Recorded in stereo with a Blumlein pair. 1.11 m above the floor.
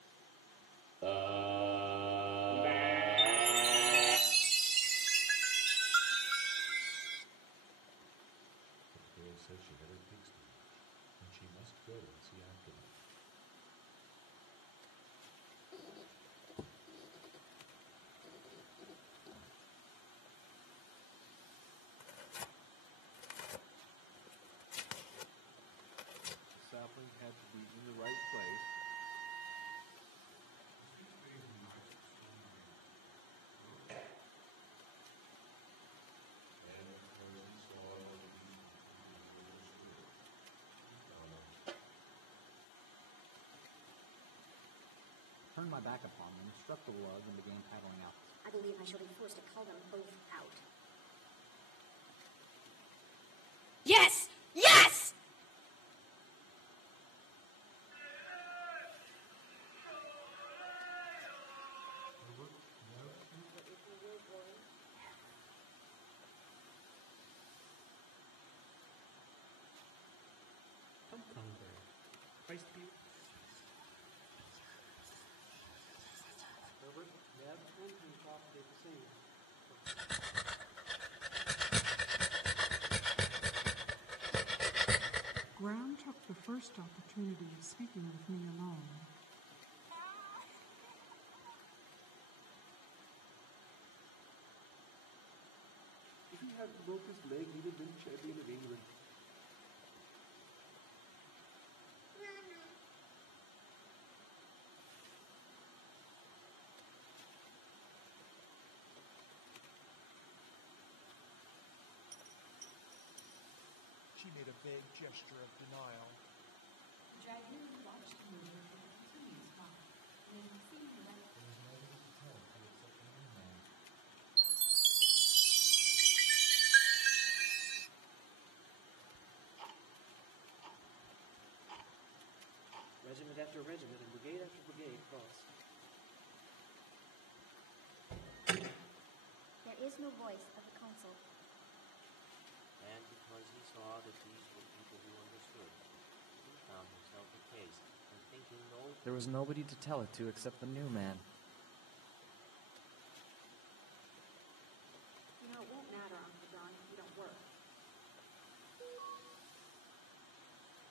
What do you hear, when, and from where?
1.0 s a scream: 25° right, 4 m
3.2 s a chime: 30° right, 1.0 m
8.9 s a man speaking: 30° right, 5 m
15.7 s a squeak: 20° left, 0.5 m
22.0 s tearing paper: 35° left, 0.6 m
26.6 s a man speaking: 60° right, 0.7 m
28.0 s a trumpet: 50° right, 4.5 m
30.8 s a man speaking: 70° right, 8.5 m
33.9 s a gunshot: 25° right, 3.5 m
36.6 s a man speaking: 70° right, 4 m
41.7 s a snare drum: 25° right, 0.5 m
45.6 s a man speaking: 65° right, 0.5 m
48.4 s a woman speaking: 60° right, 2.5 m
53.9 s a shout: 5° left, 0.7 m
57.9 s singing: 70° right, 3 m
62.2 s a man speaking: 30° right, 4 m
63.5 s a woman speaking: 50° right, 2.5 m
64.9 s whispering: 55° right, 7 m
71.1 s a man speaking: 25° right, 3 m
73.0 s whispering: 50° right, 1.3 m
76.8 s a man speaking: 40° right, 2.5 m
79.9 s breathing: 5° left, 0.8 m
85.6 s a woman speaking: 10° right, 1.7 m
89.9 s laughter: 70° right, 1.4 m
96.3 s a man speaking: 40° right, 1.5 m
102.1 s a child speaking: 25° right, 1.3 m
112.1 s a dropped coin: 55° right, 1.9 m
114.2 s a man speaking: 65° left, 0.6 m
117.1 s a woman speaking: 60° right, 8 m
121.3 s a man speaking: 35° right, 6.5 m
124.4 s a chime: 40° right, 0.5 m
129.1 s ticking: 30° right, 0.9 m
133.0 s a man speaking: 40° right, 1.6 m
138.1 s an alarm: 50° right, 5.5 m
139.7 s a woman speaking: 50° right, 1.6 m
142.8 s a man speaking: 35° right, 1.4 m
149.1 s a man speaking: 30° right, 0.6 m
155.4 s a woman speaking: 60° right, 2.5 m
158.8 s an alarm: 55° right, 8.5 m